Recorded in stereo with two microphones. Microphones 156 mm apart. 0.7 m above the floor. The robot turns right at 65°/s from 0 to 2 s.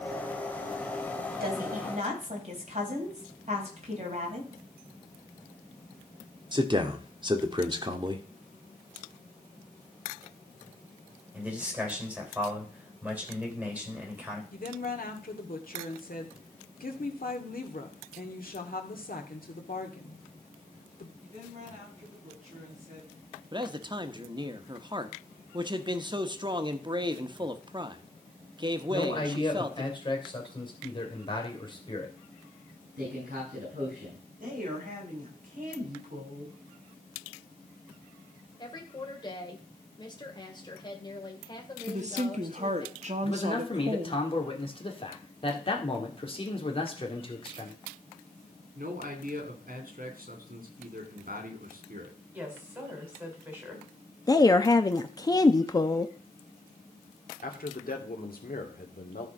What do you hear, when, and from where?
1.4 s a woman speaking: 85° right, 4 m; by 4.6 s 45° right, 4 m
6.5 s a man speaking: 30° right (ahead or behind), 1.3 m
11.3 s a man speaking: 10° right (ahead or behind), 4 m
14.5 s a woman speaking: 65° left (ahead or behind), 1.9 m
21.2 s a woman speaking: 50° right (ahead or behind), 6.5 m
23.5 s a man speaking: 30° right (ahead or behind), 0.9 m
28.9 s a man speaking: 30° left (ahead or behind), 3 m
33.0 s a man speaking: 70° right (ahead or behind), 5.5 m
34.4 s a woman speaking: 60° right (ahead or behind), 6 m
38.6 s a woman speaking: 30° left (ahead or behind), 2.5 m
41.9 s a woman speaking: 50° right (ahead or behind), 1.3 m
43.2 s a man speaking: 35° left (ahead or behind), 2 m
48.8 s a man speaking: 65° right (ahead or behind), 2.5 m
52.3 s a woman speaking: 15° right (ahead or behind), 4 m
54.3 s a woman speaking: 25° left (ahead or behind), 0.6 m
57.4 s a man speaking: 70° left (ahead or behind), 2.0 m